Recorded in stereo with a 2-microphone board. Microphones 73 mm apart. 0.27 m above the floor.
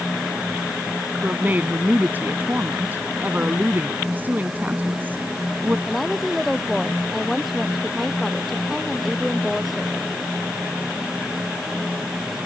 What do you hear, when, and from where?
1.2 s a woman speaking: 25° right (ahead or behind)
5.9 s a woman speaking: centre (ahead or behind)